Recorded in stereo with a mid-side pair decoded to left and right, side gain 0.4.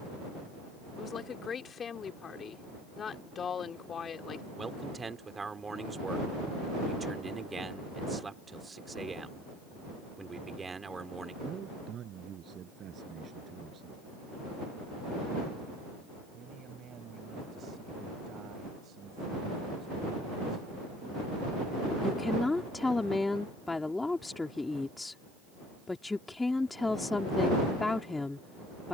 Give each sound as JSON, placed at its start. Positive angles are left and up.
{"t": 1.0, "sound": "a woman speaking", "azimuth_deg": 55}
{"t": 4.6, "sound": "a man speaking", "azimuth_deg": -30}
{"t": 11.4, "sound": "a man speaking", "azimuth_deg": -65}
{"t": 16.3, "sound": "a man speaking", "azimuth_deg": -65}
{"t": 22.0, "sound": "a woman speaking", "azimuth_deg": 20}